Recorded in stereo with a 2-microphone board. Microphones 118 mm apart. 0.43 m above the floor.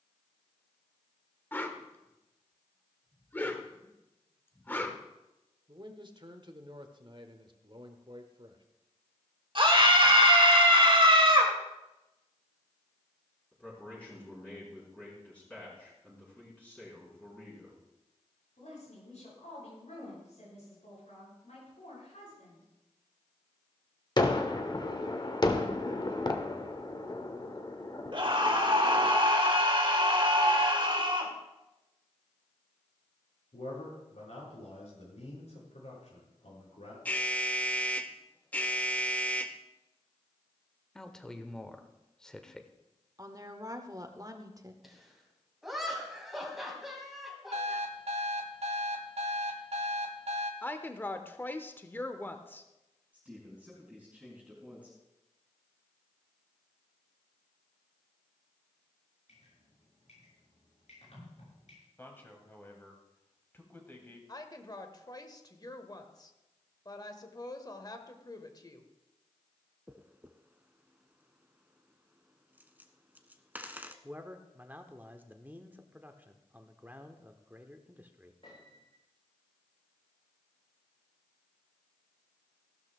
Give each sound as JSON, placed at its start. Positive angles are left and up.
{"t": 1.5, "sound": "a whoosh", "side_deg": 15, "distance_m": 1.0}
{"t": 5.7, "sound": "a man speaking", "side_deg": -40, "distance_m": 1.1}
{"t": 9.6, "sound": "a scream", "side_deg": -45, "distance_m": 1.9}
{"t": 13.5, "sound": "a man speaking", "side_deg": 10, "distance_m": 5.0}
{"t": 18.6, "sound": "a woman speaking", "side_deg": 80, "distance_m": 8.0}
{"t": 24.2, "sound": "a gunshot", "side_deg": 40, "distance_m": 1.1}
{"t": 28.1, "sound": "a scream", "side_deg": -45, "distance_m": 1.8}
{"t": 33.5, "sound": "a man speaking", "side_deg": 75, "distance_m": 6.5}
{"t": 37.0, "sound": "an alarm", "side_deg": 15, "distance_m": 0.8}
{"t": 41.0, "sound": "a man speaking", "side_deg": 5, "distance_m": 1.0}
{"t": 43.2, "sound": "a woman speaking", "side_deg": -30, "distance_m": 1.1}
{"t": 44.8, "sound": "laughter", "side_deg": 0, "distance_m": 3.0}
{"t": 47.5, "sound": "an alarm clock", "side_deg": -65, "distance_m": 1.3}
{"t": 50.6, "sound": "a woman speaking", "side_deg": 15, "distance_m": 0.8}
{"t": 53.1, "sound": "a man speaking", "side_deg": -10, "distance_m": 4.5}
{"t": 59.3, "sound": "dripping", "side_deg": 80, "distance_m": 7.0}
{"t": 62.0, "sound": "a man speaking", "side_deg": 20, "distance_m": 1.9}
{"t": 64.3, "sound": "a woman speaking", "side_deg": 35, "distance_m": 1.3}
{"t": 69.9, "sound": "a dropped coin", "side_deg": -15, "distance_m": 0.8}
{"t": 74.0, "sound": "a man speaking", "side_deg": -15, "distance_m": 0.8}
{"t": 78.4, "sound": "a piano", "side_deg": 50, "distance_m": 5.5}